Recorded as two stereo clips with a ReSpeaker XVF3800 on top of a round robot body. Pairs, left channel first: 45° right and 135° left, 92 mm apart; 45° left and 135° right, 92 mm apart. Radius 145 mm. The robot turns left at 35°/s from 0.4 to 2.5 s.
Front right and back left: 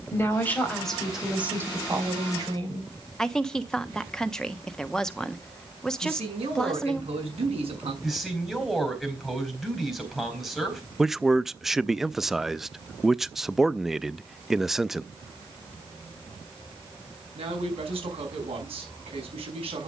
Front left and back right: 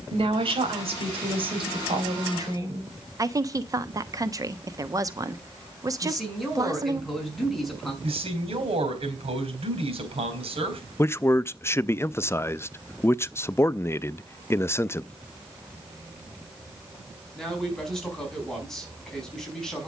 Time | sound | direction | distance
0.1 | a woman speaking | 115° right | 4 m
3.2 | a woman speaking | 125° right | 1.5 m
6.0 | a man speaking | 135° left | 6 m
8.0 | a man speaking | 135° right | 4 m
11.0 | a man speaking | 50° left | 0.6 m
17.4 | a man speaking | 130° left | 5.5 m